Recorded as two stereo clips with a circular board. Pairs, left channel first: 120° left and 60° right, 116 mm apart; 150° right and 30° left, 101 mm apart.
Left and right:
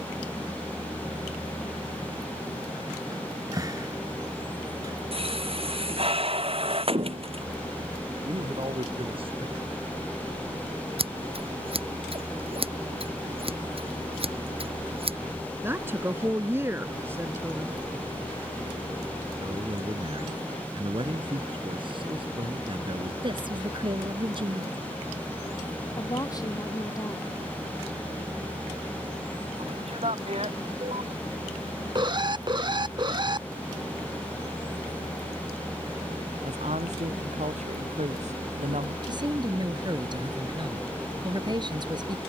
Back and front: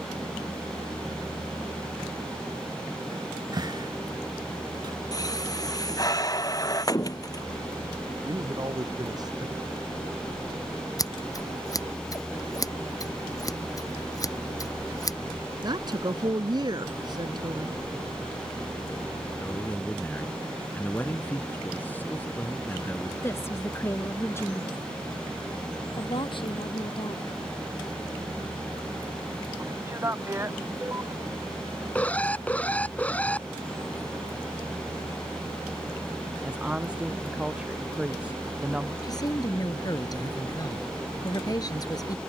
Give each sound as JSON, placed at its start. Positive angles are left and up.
{"t": 3.1, "sound": "a cupboard door", "azimuth_deg": -10}
{"t": 5.1, "sound": "a pop", "azimuth_deg": -95}
{"t": 8.2, "sound": "a man speaking", "azimuth_deg": -20}
{"t": 11.0, "sound": "scissors", "azimuth_deg": -95}
{"t": 15.6, "sound": "a woman speaking", "azimuth_deg": 5}
{"t": 19.4, "sound": "a man speaking", "azimuth_deg": -85}
{"t": 23.2, "sound": "a woman speaking", "azimuth_deg": -90}
{"t": 26.0, "sound": "a woman speaking", "azimuth_deg": 175}
{"t": 29.6, "sound": "a man speaking", "azimuth_deg": -35}
{"t": 31.9, "sound": "an alarm", "azimuth_deg": -80}
{"t": 36.4, "sound": "a woman speaking", "azimuth_deg": -50}
{"t": 39.0, "sound": "a woman speaking", "azimuth_deg": -105}